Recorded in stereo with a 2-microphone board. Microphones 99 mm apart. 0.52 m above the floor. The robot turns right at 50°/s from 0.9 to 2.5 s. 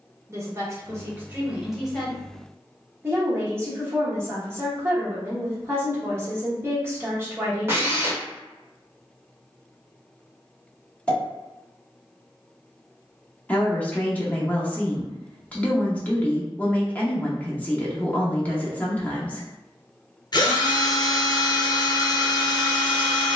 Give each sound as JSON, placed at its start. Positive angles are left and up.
{"t": 0.3, "sound": "a woman speaking", "azimuth_deg": -50, "distance_m": 1.0}
{"t": 3.0, "sound": "a woman speaking", "side_deg": -25, "distance_m": 1.1}
{"t": 7.7, "sound": "a drill", "side_deg": -25, "distance_m": 0.8}
{"t": 11.1, "sound": "a pop", "side_deg": 10, "distance_m": 1.6}
{"t": 13.5, "sound": "a woman speaking", "side_deg": 15, "distance_m": 0.7}
{"t": 20.3, "sound": "a drill", "side_deg": 45, "distance_m": 0.7}